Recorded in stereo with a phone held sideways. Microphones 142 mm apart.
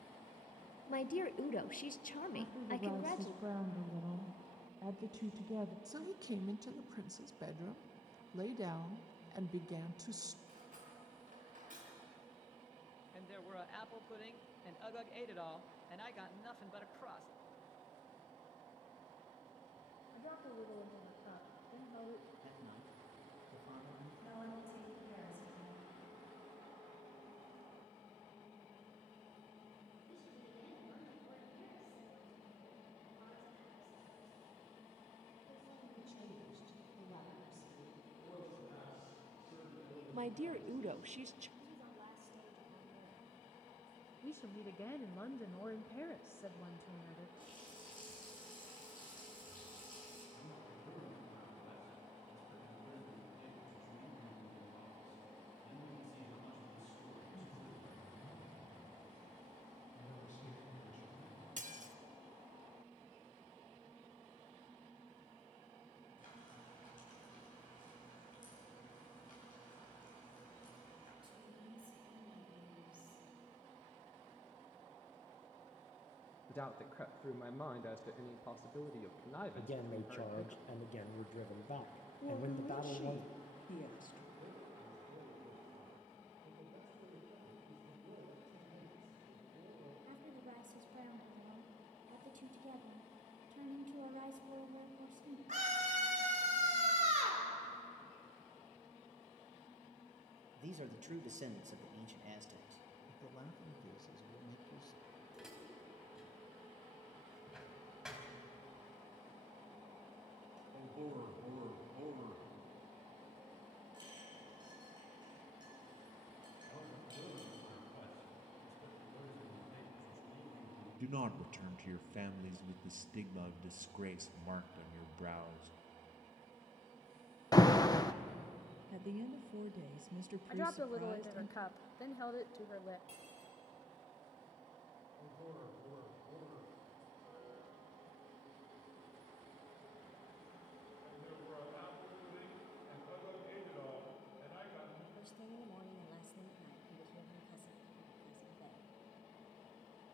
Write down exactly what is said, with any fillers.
My dear Udo, she's charming. I congratulate. Frowned a little, add the two together. So he came into the prince's bedroom, lay down, and began to snore. And there were an apple pudding, and Ugug ate it all, and I got nothing but a crust. I dropped a little into the cup, then held it. At night, the farmer... No one will take care of me. My dear Udo, she's ch- We shall meet again in London or in Paris, said one to another. The doubt that crept through my mind as to any possibility of connivance. Again they charged, and again were driven back. Well, and when the battle was... He asked. After the rice was browned a little, add the two together, turn into a rice bowl or steam. These are the true descendants of the ancient Aztecs. If the laughing faces will make you... Over, over, over. Do not return to your families with the stigma of disgrace marked on your brows. At the end of four days, Mister Priest I dropped a little into her cup, then held it to her lip. Over, over, over. First thing in the morning and last thing at night, he was with her cousin, cousin Betty.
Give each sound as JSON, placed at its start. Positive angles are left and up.
{"t": 0.9, "sound": "a woman speaking", "side_deg": 85, "distance_m": 0.7}
{"t": 2.3, "sound": "a woman speaking", "side_deg": -30, "distance_m": 1.1}
{"t": 5.8, "sound": "a woman speaking", "side_deg": -30, "distance_m": 0.9}
{"t": 10.5, "sound": "cutlery clinking", "side_deg": -80, "distance_m": 7.5}
{"t": 13.1, "sound": "a man speaking", "side_deg": 5, "distance_m": 0.9}
{"t": 20.1, "sound": "a woman speaking", "side_deg": 65, "distance_m": 1.2}
{"t": 22.4, "sound": "a man speaking", "side_deg": -60, "distance_m": 1.4}
{"t": 24.2, "sound": "a woman speaking", "side_deg": 15, "distance_m": 6.5}
{"t": 30.1, "sound": "a woman speaking", "side_deg": 60, "distance_m": 4.0}
{"t": 35.5, "sound": "a woman speaking", "side_deg": 50, "distance_m": 9.5}
{"t": 38.1, "sound": "a man speaking", "side_deg": 40, "distance_m": 9.5}
{"t": 40.1, "sound": "a woman speaking", "side_deg": -60, "distance_m": 0.6}
{"t": 41.6, "sound": "a woman speaking", "side_deg": -50, "distance_m": 3.0}
{"t": 44.2, "sound": "a woman speaking", "side_deg": 20, "distance_m": 0.6}
{"t": 47.4, "sound": "a running tap", "side_deg": 85, "distance_m": 9.0}
{"t": 50.3, "sound": "a man speaking", "side_deg": 60, "distance_m": 8.5}
{"t": 57.3, "sound": "a man speaking", "side_deg": 70, "distance_m": 7.0}
{"t": 61.6, "sound": "dishes clattering", "side_deg": -70, "distance_m": 1.2}
{"t": 66.2, "sound": "frying", "side_deg": 80, "distance_m": 9.0}
{"t": 71.2, "sound": "a woman speaking", "side_deg": -35, "distance_m": 9.0}
{"t": 76.5, "sound": "a man speaking", "side_deg": 15, "distance_m": 0.9}
{"t": 79.6, "sound": "a man speaking", "side_deg": 65, "distance_m": 1.0}
{"t": 82.2, "sound": "a woman speaking", "side_deg": 85, "distance_m": 1.8}
{"t": 84.3, "sound": "a man speaking", "side_deg": -70, "distance_m": 4.0}
{"t": 90.1, "sound": "a woman speaking", "side_deg": -70, "distance_m": 2.5}
{"t": 95.5, "sound": "a scream", "side_deg": -65, "distance_m": 5.0}
{"t": 100.6, "sound": "a man speaking", "side_deg": -65, "distance_m": 1.4}
{"t": 103.1, "sound": "a man speaking", "side_deg": 30, "distance_m": 1.0}
{"t": 105.0, "sound": "dishes clattering", "side_deg": -5, "distance_m": 4.5}
{"t": 110.7, "sound": "a man speaking", "side_deg": -80, "distance_m": 2.0}
{"t": 113.9, "sound": "a clink", "side_deg": -30, "distance_m": 9.0}
{"t": 116.7, "sound": "a man speaking", "side_deg": 60, "distance_m": 6.5}
{"t": 121.0, "sound": "a man speaking", "side_deg": -75, "distance_m": 1.0}
{"t": 127.5, "sound": "an alarm", "side_deg": 30, "distance_m": 0.8}
{"t": 128.9, "sound": "a woman speaking", "side_deg": -80, "distance_m": 0.9}
{"t": 130.5, "sound": "a woman speaking", "side_deg": 25, "distance_m": 0.5}
{"t": 133.1, "sound": "cutlery clinking", "side_deg": -50, "distance_m": 8.0}
{"t": 135.2, "sound": "a man speaking", "side_deg": -30, "distance_m": 4.0}
{"t": 137.2, "sound": "a piano", "side_deg": 0, "distance_m": 7.5}
{"t": 141.0, "sound": "a man speaking", "side_deg": 20, "distance_m": 6.0}
{"t": 145.2, "sound": "a woman speaking", "side_deg": 35, "distance_m": 1.8}